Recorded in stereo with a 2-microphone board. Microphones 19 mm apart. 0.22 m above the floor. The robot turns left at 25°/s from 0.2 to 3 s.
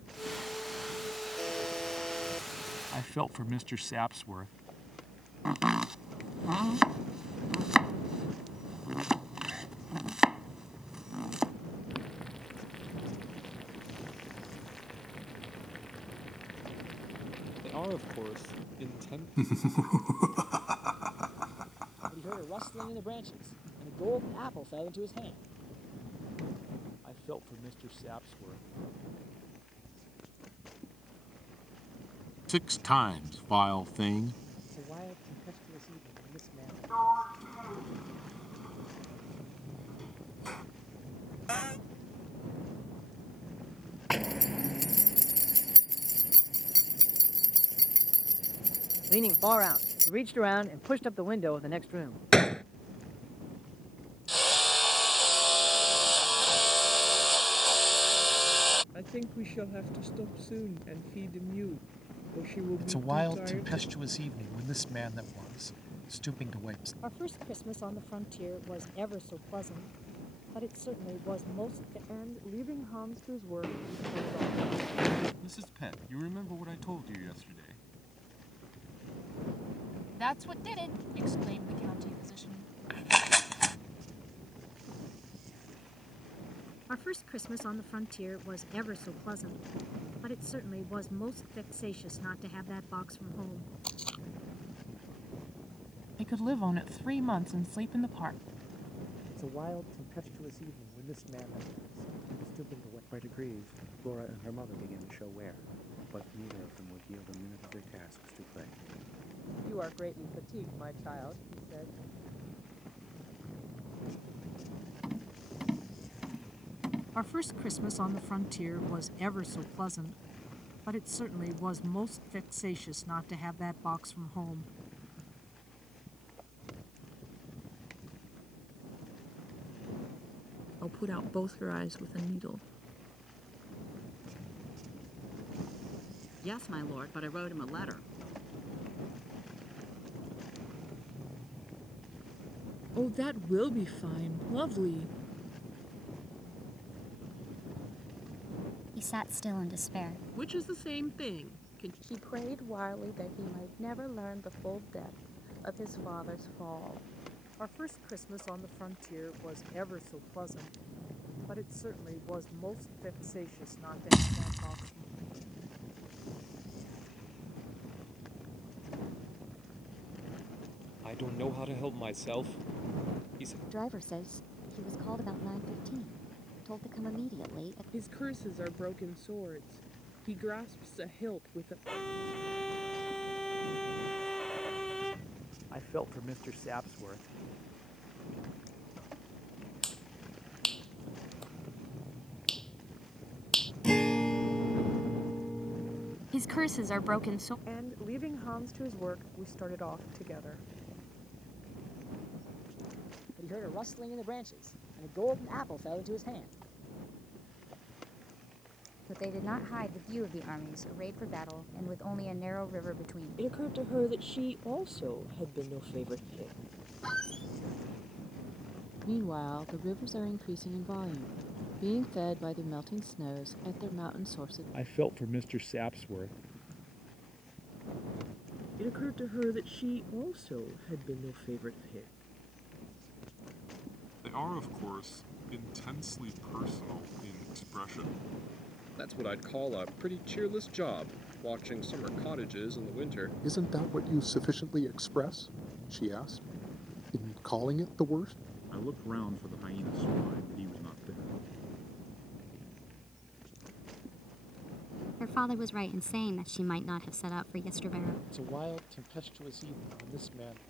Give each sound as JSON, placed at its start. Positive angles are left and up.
{"t": 1.4, "sound": "a buzzer", "side_deg": 40}
{"t": 2.9, "sound": "a man speaking", "side_deg": -20}
{"t": 5.5, "sound": "chopping", "side_deg": -40}
{"t": 11.9, "sound": "boiling", "side_deg": 25}
{"t": 17.6, "sound": "a man speaking", "side_deg": 10}
{"t": 19.4, "sound": "laughter", "side_deg": 5}
{"t": 22.1, "sound": "a man speaking", "side_deg": 65}
{"t": 27.0, "sound": "a man speaking", "side_deg": 35}
{"t": 32.5, "sound": "a man speaking", "side_deg": 0}
{"t": 34.6, "sound": "a man speaking", "side_deg": 60}
{"t": 36.9, "sound": "a sliding door", "side_deg": 25}
{"t": 41.5, "sound": "a cupboard door", "side_deg": 70}
{"t": 44.1, "sound": "a zipper", "side_deg": -10}
{"t": 49.1, "sound": "a man speaking", "side_deg": 85}
{"t": 52.3, "sound": "a gunshot", "side_deg": 40}
{"t": 54.3, "sound": "hammering", "side_deg": 0}
{"t": 58.9, "sound": "a woman speaking", "side_deg": 50}
{"t": 62.8, "sound": "a man speaking", "side_deg": 15}
{"t": 67.0, "sound": "a woman speaking", "side_deg": 65}
{"t": 72.1, "sound": "a woman speaking", "side_deg": -20}
{"t": 73.6, "sound": "running footsteps", "side_deg": 10}
{"t": 75.4, "sound": "a man speaking", "side_deg": 0}
{"t": 80.2, "sound": "a woman speaking", "side_deg": 20}
{"t": 82.9, "sound": "tearing paper", "side_deg": 5}
{"t": 86.9, "sound": "a woman speaking", "side_deg": 50}
{"t": 93.8, "sound": "tape being pulled", "side_deg": 75}
{"t": 96.2, "sound": "a woman speaking", "side_deg": -30}
{"t": 99.3, "sound": "a man speaking", "side_deg": 25}
{"t": 103.1, "sound": "a man speaking", "side_deg": 25}
{"t": 109.7, "sound": "a woman speaking", "side_deg": 0}
{"t": 115.0, "sound": "a rattle", "side_deg": -40}
{"t": 117.2, "sound": "a woman speaking", "side_deg": 5}
{"t": 130.8, "sound": "a woman speaking", "side_deg": 35}
{"t": 136.4, "sound": "a woman speaking", "side_deg": 50}
{"t": 143.0, "sound": "a woman speaking", "side_deg": 15}
{"t": 149.0, "sound": "a woman speaking", "side_deg": -10}
{"t": 150.3, "sound": "a woman speaking", "side_deg": 45}
{"t": 152.0, "sound": "a woman speaking", "side_deg": 80}
{"t": 157.6, "sound": "a woman speaking", "side_deg": 50}
{"t": 164.1, "sound": "a pop", "side_deg": 5}
{"t": 171.0, "sound": "a man speaking", "side_deg": -5}
{"t": 173.7, "sound": "a woman speaking", "side_deg": 80}
{"t": 177.9, "sound": "a woman speaking", "side_deg": 25}
{"t": 181.8, "sound": "a violin", "side_deg": 30}
{"t": 185.7, "sound": "a man speaking", "side_deg": 75}
{"t": 189.8, "sound": "a finger snap", "side_deg": 30}
{"t": 193.8, "sound": "a guitar", "side_deg": 40}
{"t": 196.3, "sound": "a woman speaking", "side_deg": -15}
{"t": 197.7, "sound": "a woman speaking", "side_deg": 70}
{"t": 203.4, "sound": "a man speaking", "side_deg": 85}
{"t": 209.1, "sound": "a woman speaking", "side_deg": 45}
{"t": 213.4, "sound": "a woman speaking", "side_deg": -30}
{"t": 217.0, "sound": "a squeak", "side_deg": 55}
{"t": 219.1, "sound": "a woman speaking", "side_deg": 80}
{"t": 224.7, "sound": "a man speaking", "side_deg": 75}
{"t": 228.8, "sound": "a woman speaking", "side_deg": -35}
{"t": 234.2, "sound": "a man speaking", "side_deg": 20}
{"t": 239.0, "sound": "a man speaking", "side_deg": 55}
{"t": 243.4, "sound": "a man speaking", "side_deg": 20}
{"t": 248.7, "sound": "a man speaking", "side_deg": 35}
{"t": 255.2, "sound": "a woman speaking", "side_deg": 50}
{"t": 258.2, "sound": "a man speaking", "side_deg": 70}